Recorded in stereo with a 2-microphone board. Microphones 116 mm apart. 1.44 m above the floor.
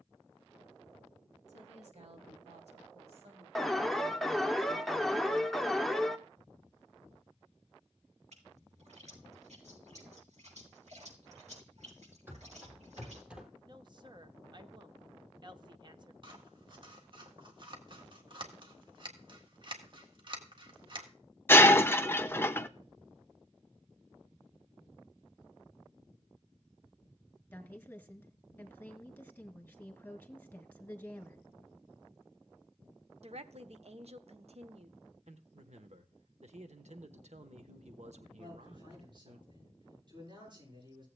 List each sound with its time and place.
1.5 s a woman speaking: 80° right, 3 m; by 3.5 s 65° right (ahead or behind), 3.5 m
3.5 s an alarm: centre (ahead or behind), 0.8 m
8.3 s a splash: 80° right, 6.5 m
12.3 s running footsteps: 15° right (ahead or behind), 2.5 m; by 13.5 s 5° right (ahead or behind), 1.8 m
13.7 s a woman speaking: 40° right (ahead or behind), 1.0 m
16.2 s scissors: 45° right (ahead or behind), 1.9 m
21.5 s breaking glass: 20° left (ahead or behind), 0.6 m
27.5 s a woman speaking: 15° left (ahead or behind), 2 m
33.2 s a woman speaking: 65° right (ahead or behind), 0.9 m
35.3 s a man speaking: 75° right (ahead or behind), 1.2 m
38.4 s a man speaking: 40° right (ahead or behind), 9.5 m